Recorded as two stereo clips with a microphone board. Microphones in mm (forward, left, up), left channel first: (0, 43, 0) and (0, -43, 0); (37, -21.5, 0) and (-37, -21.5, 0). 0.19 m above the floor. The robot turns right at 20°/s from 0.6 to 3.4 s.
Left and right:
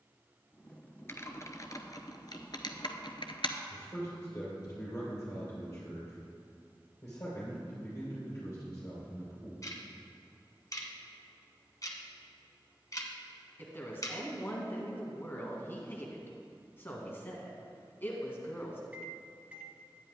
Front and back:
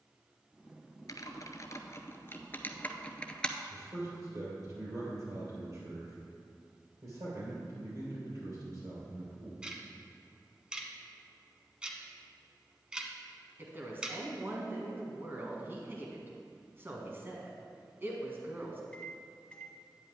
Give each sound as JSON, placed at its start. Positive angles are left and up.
{"t": 1.1, "sound": "typing on a keyboard", "azimuth_deg": 30, "distance_m": 0.6}
{"t": 3.7, "sound": "a man speaking", "azimuth_deg": 155, "distance_m": 3.0}
{"t": 9.6, "sound": "ticking", "azimuth_deg": 110, "distance_m": 0.9}
{"t": 13.6, "sound": "a woman speaking", "azimuth_deg": 140, "distance_m": 1.4}
{"t": 18.9, "sound": "a microwave", "azimuth_deg": -50, "distance_m": 0.9}